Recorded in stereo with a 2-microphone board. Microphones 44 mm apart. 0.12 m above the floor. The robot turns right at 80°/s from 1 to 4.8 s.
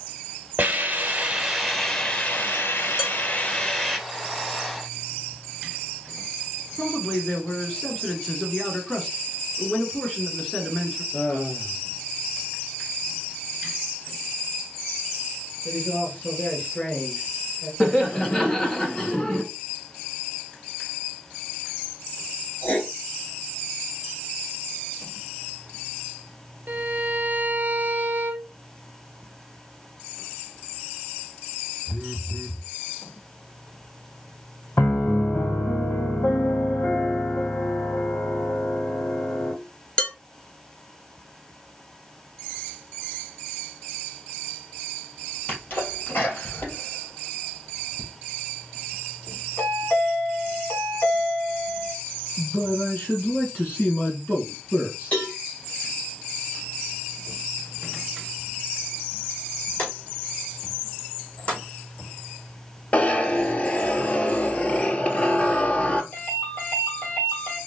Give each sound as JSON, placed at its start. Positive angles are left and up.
{"t": 0.6, "sound": "a hiss", "azimuth_deg": -65, "distance_m": 1.4}
{"t": 3.0, "sound": "dishes clattering", "side_deg": -15, "distance_m": 3.0}
{"t": 6.8, "sound": "a man speaking", "side_deg": 25, "distance_m": 1.7}
{"t": 11.1, "sound": "laughter", "side_deg": 30, "distance_m": 3.0}
{"t": 15.7, "sound": "a man speaking", "side_deg": 35, "distance_m": 1.7}
{"t": 17.8, "sound": "laughter", "side_deg": 15, "distance_m": 1.1}
{"t": 22.6, "sound": "writing", "side_deg": 35, "distance_m": 1.9}
{"t": 26.7, "sound": "a violin", "side_deg": -45, "distance_m": 0.7}
{"t": 31.9, "sound": "a phone buzzing", "side_deg": 10, "distance_m": 1.6}
{"t": 34.8, "sound": "a piano", "side_deg": 75, "distance_m": 1.4}
{"t": 40.0, "sound": "dishes clattering", "side_deg": 25, "distance_m": 1.4}
{"t": 45.5, "sound": "a sneeze", "side_deg": 45, "distance_m": 3.0}
{"t": 49.6, "sound": "a chime", "side_deg": 60, "distance_m": 3.0}
{"t": 52.4, "sound": "a man speaking", "side_deg": 50, "distance_m": 3.5}
{"t": 55.1, "sound": "a cowbell", "side_deg": 35, "distance_m": 4.0}
{"t": 59.8, "sound": "a drawer", "side_deg": 35, "distance_m": 4.0}
{"t": 62.9, "sound": "a zipper", "side_deg": 30, "distance_m": 0.7}
{"t": 66.1, "sound": "a ringtone", "side_deg": 50, "distance_m": 2.5}